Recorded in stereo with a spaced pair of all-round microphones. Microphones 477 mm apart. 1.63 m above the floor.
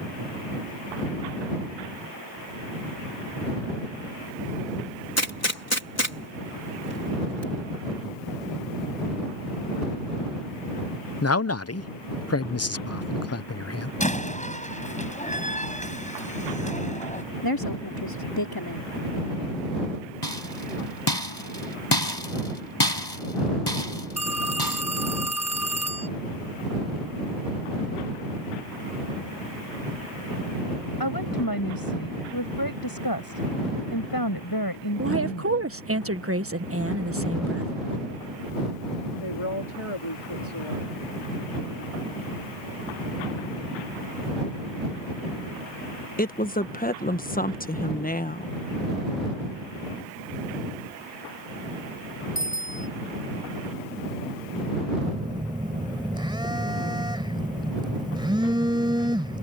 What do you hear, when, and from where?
5.2 s a gunshot: 30° left (ahead or behind)
11.2 s a man speaking: 30° left (ahead or behind)
14.0 s a door slam: 15° left (ahead or behind)
17.4 s a woman speaking: 50° left (ahead or behind)
20.2 s a rattle: 55° left (ahead or behind)
24.2 s a phone ringing: 30° left (ahead or behind)
31.0 s a woman speaking: 45° left (ahead or behind)
35.0 s a woman speaking: 30° right (ahead or behind)
39.2 s a woman speaking: 75° left (ahead or behind)
46.2 s a woman speaking: 20° left (ahead or behind)
52.4 s a bicycle bell: 15° right (ahead or behind)
55.0 s a phone buzzing: 10° right (ahead or behind)